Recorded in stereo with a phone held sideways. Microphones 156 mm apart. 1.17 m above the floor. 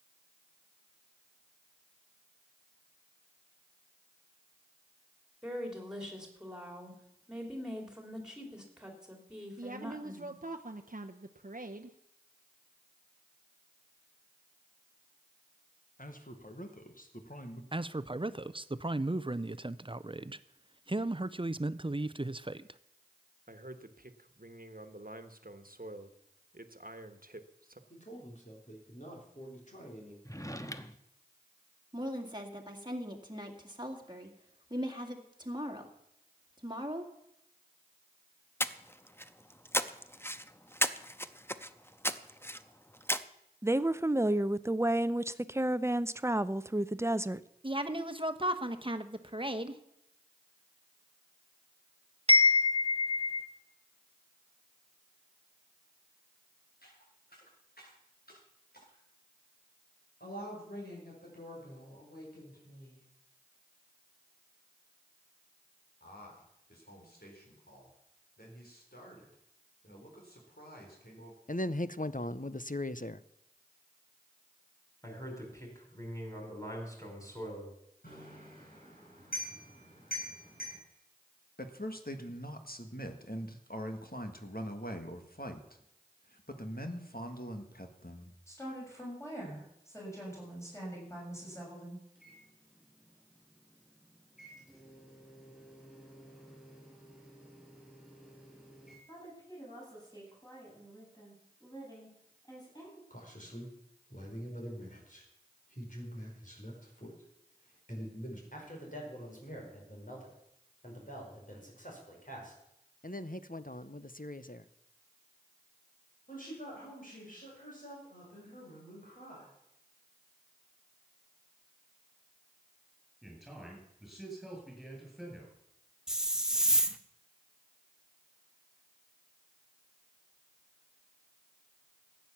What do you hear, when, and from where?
5.4 s a woman speaking: 5° right (ahead or behind), 3.5 m
9.6 s a woman speaking: 60° right (ahead or behind), 0.7 m
16.0 s a man speaking: 60° left (ahead or behind), 1.2 m
17.7 s a man speaking: 35° right (ahead or behind), 0.5 m
23.5 s a man speaking: 65° right (ahead or behind), 1.2 m
27.9 s a man speaking: 50° left (ahead or behind), 4 m
30.2 s a drawer: 20° left (ahead or behind), 0.7 m
31.9 s a woman speaking: 30° right (ahead or behind), 2 m
38.6 s breathing: 15° left (ahead or behind), 0.6 m
43.6 s a woman speaking: 15° right (ahead or behind), 0.5 m
47.6 s a woman speaking: 35° right (ahead or behind), 1.1 m
52.3 s a chime: 40° right (ahead or behind), 0.9 m
56.8 s footsteps: 80° left, 6.5 m
60.2 s a woman speaking: 85° left, 6 m
66.0 s a man speaking: 85° left, 3.5 m
71.5 s a man speaking: 60° left (ahead or behind), 0.6 m
75.0 s a man speaking: 20° left (ahead or behind), 5 m
78.0 s a bicycle bell: 70° left (ahead or behind), 8.5 m
81.6 s a man speaking: 70° left (ahead or behind), 1.7 m
88.5 s a woman speaking: 20° left (ahead or behind), 7 m
92.2 s a microwave: centre (ahead or behind), 7 m
99.1 s a woman speaking: 25° left (ahead or behind), 9.5 m
103.1 s a man speaking: 55° left (ahead or behind), 5 m
108.5 s a man speaking: 60° left (ahead or behind), 5.5 m
113.0 s a man speaking: 60° left (ahead or behind), 0.7 m
116.3 s a woman speaking: 60° left (ahead or behind), 7 m
123.2 s a man speaking: centre (ahead or behind), 8.5 m
126.1 s a hiss: 5° right (ahead or behind), 0.9 m